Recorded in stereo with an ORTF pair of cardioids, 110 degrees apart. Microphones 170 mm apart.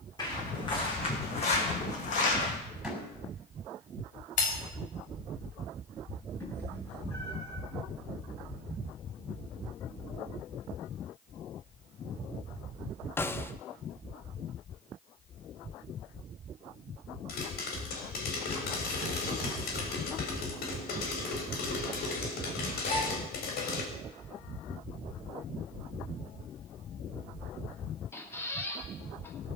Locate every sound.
0.2 s footsteps: 25° left, 5.5 m; by 2.6 s 65° left, 4 m
2.8 s a door slam: straight ahead, 6 m
4.4 s breaking glass: 50° left, 3 m
6.4 s a cat meowing: 15° left, 4.5 m
13.2 s a snare drum: 15° left, 0.7 m
17.3 s a pop: 65° left, 4 m
22.8 s a gasp: 35° left, 5 m
28.1 s a squeak: 15° left, 2.5 m